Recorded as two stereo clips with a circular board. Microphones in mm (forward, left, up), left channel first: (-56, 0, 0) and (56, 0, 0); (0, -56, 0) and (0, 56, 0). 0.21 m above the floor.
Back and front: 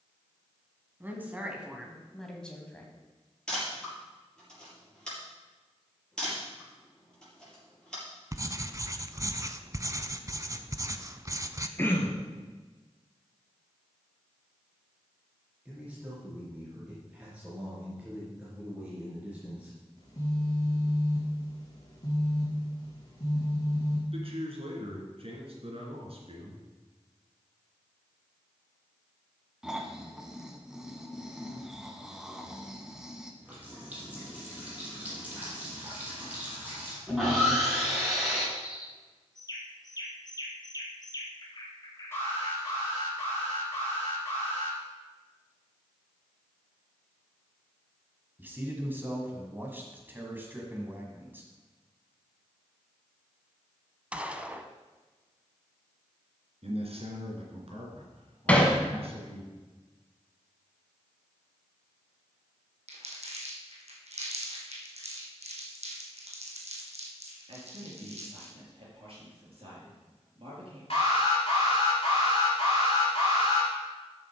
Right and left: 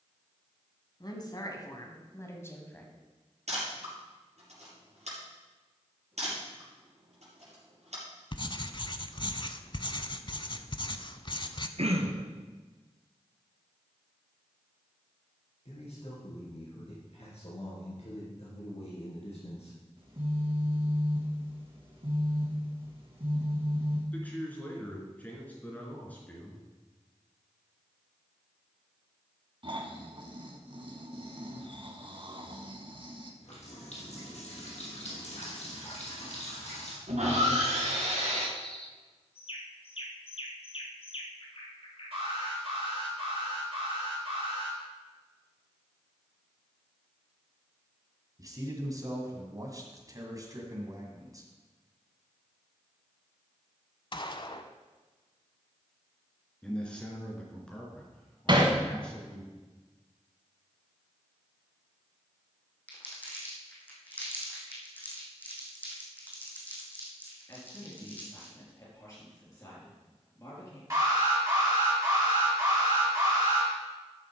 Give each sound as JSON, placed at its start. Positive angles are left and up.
{"t": 1.0, "sound": "a woman speaking", "azimuth_deg": -65, "distance_m": 2.0}
{"t": 3.5, "sound": "a camera shutter", "azimuth_deg": 95, "distance_m": 5.0}
{"t": 8.3, "sound": "writing", "azimuth_deg": -55, "distance_m": 0.5}
{"t": 11.8, "sound": "throat clearing", "azimuth_deg": 110, "distance_m": 1.3}
{"t": 15.7, "sound": "a man speaking", "azimuth_deg": -75, "distance_m": 3.5}
{"t": 20.0, "sound": "a phone buzzing", "azimuth_deg": 125, "distance_m": 5.0}
{"t": 24.1, "sound": "a man speaking", "azimuth_deg": -15, "distance_m": 2.5}
{"t": 29.6, "sound": "snoring", "azimuth_deg": 85, "distance_m": 1.2}
{"t": 33.4, "sound": "a running tap", "azimuth_deg": -80, "distance_m": 4.5}
{"t": 37.1, "sound": "sawing", "azimuth_deg": 90, "distance_m": 4.5}
{"t": 38.5, "sound": "a bird", "azimuth_deg": -125, "distance_m": 1.3}
{"t": 42.1, "sound": "an alarm", "azimuth_deg": 115, "distance_m": 5.0}
{"t": 48.4, "sound": "a man speaking", "azimuth_deg": 60, "distance_m": 1.9}
{"t": 54.1, "sound": "a gunshot", "azimuth_deg": -75, "distance_m": 0.7}
{"t": 56.6, "sound": "a man speaking", "azimuth_deg": -10, "distance_m": 3.0}
{"t": 58.5, "sound": "hammering", "azimuth_deg": 105, "distance_m": 1.5}
{"t": 62.9, "sound": "crumpling", "azimuth_deg": -15, "distance_m": 3.0}
{"t": 67.5, "sound": "a man speaking", "azimuth_deg": -30, "distance_m": 5.0}
{"t": 70.9, "sound": "an alarm", "azimuth_deg": 150, "distance_m": 3.5}